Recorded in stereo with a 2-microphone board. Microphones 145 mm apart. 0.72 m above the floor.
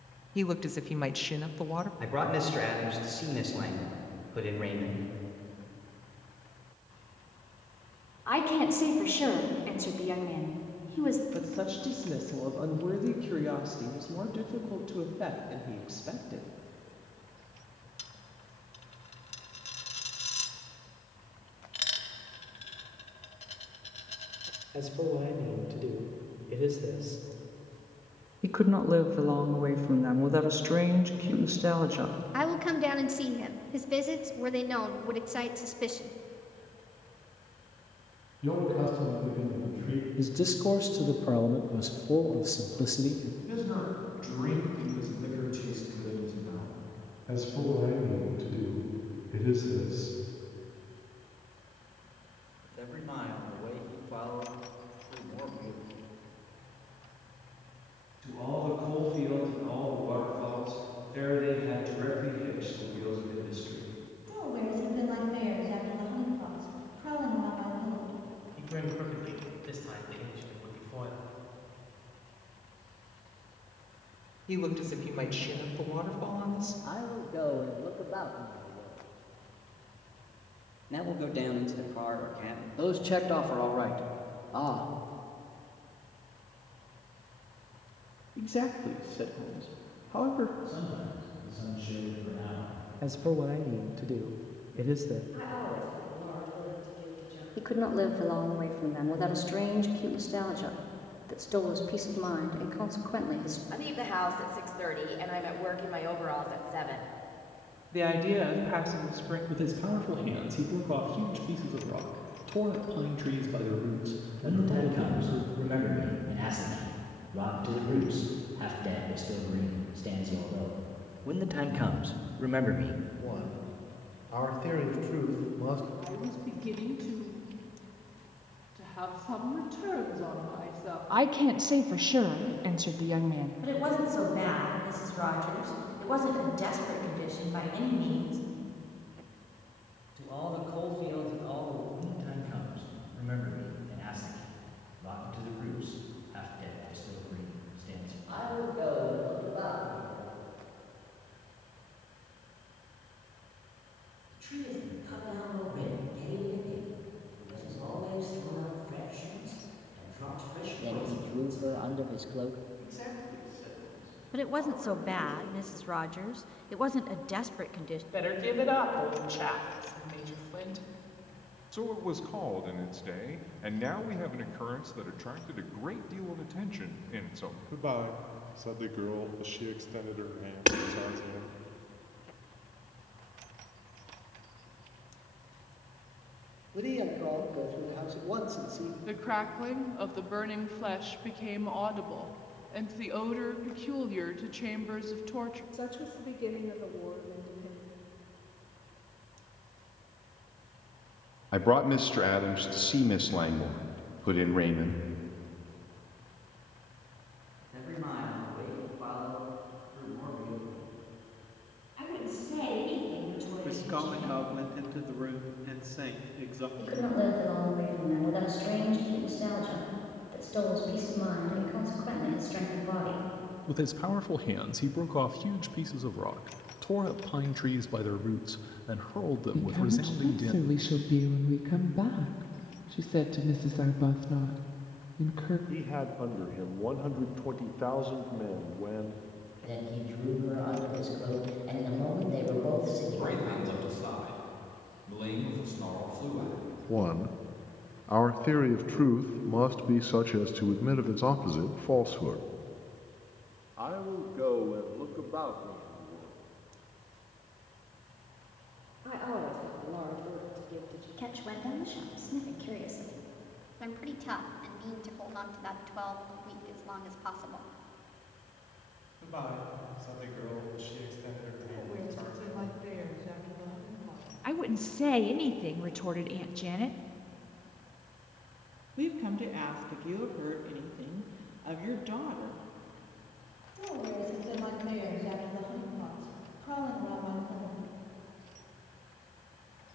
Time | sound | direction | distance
0.3 | a woman speaking | centre (ahead or behind) | 0.6 m
2.0 | a man speaking | centre (ahead or behind) | 1.8 m
8.3 | a woman speaking | 15° left (ahead or behind) | 1.6 m
11.3 | a woman speaking | 5° right (ahead or behind) | 1.0 m
18.0 | a dropped coin | 50° left (ahead or behind) | 0.6 m
24.7 | a man speaking | 55° right (ahead or behind) | 2.5 m
28.4 | a woman speaking | 20° right (ahead or behind) | 0.9 m
32.3 | a woman speaking | 5° right (ahead or behind) | 0.9 m
38.4 | a man speaking | 45° left (ahead or behind) | 4 m
40.2 | a man speaking | 20° left (ahead or behind) | 0.8 m
43.4 | a man speaking | 75° left (ahead or behind) | 5.5 m
47.3 | a man speaking | 25° left (ahead or behind) | 4.5 m
52.6 | a man speaking | 55° left (ahead or behind) | 2 m
58.2 | a man speaking | 5° left (ahead or behind) | 6 m
64.3 | a woman speaking | 30° right (ahead or behind) | 5 m
68.6 | a man speaking | 5° left (ahead or behind) | 4 m
74.5 | a woman speaking | 55° left (ahead or behind) | 1.9 m
76.8 | a man speaking | 25° left (ahead or behind) | 0.8 m
80.9 | a man speaking | 55° left (ahead or behind) | 1.3 m
82.8 | a man speaking | 35° left (ahead or behind) | 1.4 m
88.4 | a man speaking | 40° left (ahead or behind) | 0.8 m
90.6 | a man speaking | 25° left (ahead or behind) | 5 m
93.0 | a man speaking | 20° right (ahead or behind) | 0.7 m
95.3 | a woman speaking | 60° left (ahead or behind) | 3 m
97.6 | a woman speaking | 20° left (ahead or behind) | 1.3 m
103.7 | a woman speaking | 15° left (ahead or behind) | 1.7 m
107.9 | a woman speaking | 15° right (ahead or behind) | 1.7 m
109.5 | a man speaking | 45° right (ahead or behind) | 1.1 m
114.4 | a man speaking | 30° right (ahead or behind) | 2 m
121.2 | a man speaking | 10° right (ahead or behind) | 1.1 m
123.2 | a man speaking | 80° left | 2 m
125.9 | a woman speaking | 5° left (ahead or behind) | 1.3 m
131.1 | a woman speaking | 30° right (ahead or behind) | 0.6 m
133.6 | a woman speaking | 20° left (ahead or behind) | 4 m
140.2 | a man speaking | 35° left (ahead or behind) | 3.5 m
141.9 | a man speaking | 10° right (ahead or behind) | 4.5 m
148.3 | a man speaking | 40° right (ahead or behind) | 4 m
154.3 | a man speaking | 45° right (ahead or behind) | 7 m
160.8 | a man speaking | 40° right (ahead or behind) | 0.8 m
162.8 | a man speaking | 65° left (ahead or behind) | 5 m
164.3 | a woman speaking | 5° left (ahead or behind) | 0.5 m
168.1 | a woman speaking | 20° left (ahead or behind) | 1.8 m
171.7 | a man speaking | 5° right (ahead or behind) | 0.9 m
177.7 | a man speaking | 55° right (ahead or behind) | 0.8 m
180.7 | hammering | 60° right (ahead or behind) | 1.0 m
186.7 | a man speaking | 45° right (ahead or behind) | 1.5 m
189.1 | a woman speaking | centre (ahead or behind) | 0.9 m
195.7 | a woman speaking | 35° left (ahead or behind) | 1.1 m
201.5 | a man speaking | 35° left (ahead or behind) | 0.7 m
207.6 | a man speaking | 15° right (ahead or behind) | 6 m
212.0 | a woman speaking | 45° left (ahead or behind) | 5 m
213.6 | a man speaking | 15° right (ahead or behind) | 1.2 m
216.8 | a woman speaking | 45° left (ahead or behind) | 3.5 m
223.7 | a man speaking | 30° left (ahead or behind) | 0.5 m
229.5 | a woman speaking | 30° left (ahead or behind) | 0.6 m
235.7 | a man speaking | 10° left (ahead or behind) | 0.9 m
239.6 | a man speaking | centre (ahead or behind) | 3.5 m
243.1 | a man speaking | 75° left (ahead or behind) | 3.5 m
246.9 | a man speaking | 10° left (ahead or behind) | 0.5 m
253.8 | a man speaking | 20° right (ahead or behind) | 0.9 m
259.0 | a woman speaking | 45° right (ahead or behind) | 1.3 m
261.2 | a woman speaking | 15° left (ahead or behind) | 1.7 m
263.8 | a woman speaking | 5° left (ahead or behind) | 1.5 m
269.2 | a man speaking | 60° left (ahead or behind) | 3.5 m
271.6 | a woman speaking | 10° right (ahead or behind) | 3 m
274.4 | a woman speaking | 5° left (ahead or behind) | 0.6 m
279.0 | a woman speaking | 60° right (ahead or behind) | 0.9 m
283.8 | a woman speaking | 45° left (ahead or behind) | 3.5 m